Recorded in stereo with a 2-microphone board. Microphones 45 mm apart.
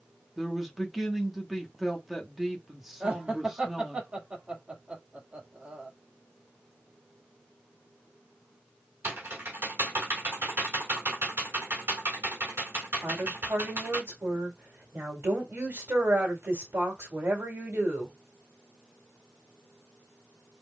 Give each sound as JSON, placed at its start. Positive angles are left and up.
{"t": 0.4, "sound": "a man speaking", "side_deg": -5, "distance_m": 0.8}
{"t": 3.0, "sound": "laughter", "side_deg": -25, "distance_m": 1.3}
{"t": 9.0, "sound": "typing on a keyboard", "side_deg": -55, "distance_m": 2.0}
{"t": 13.0, "sound": "a woman speaking", "side_deg": -65, "distance_m": 1.8}